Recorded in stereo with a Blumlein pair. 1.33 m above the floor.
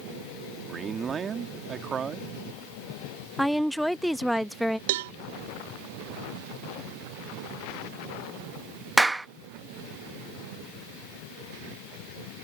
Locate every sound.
0.7 s a man speaking: 20° right
3.4 s a woman speaking: 5° right
4.9 s a cowbell: 55° right
9.0 s a clap: 10° right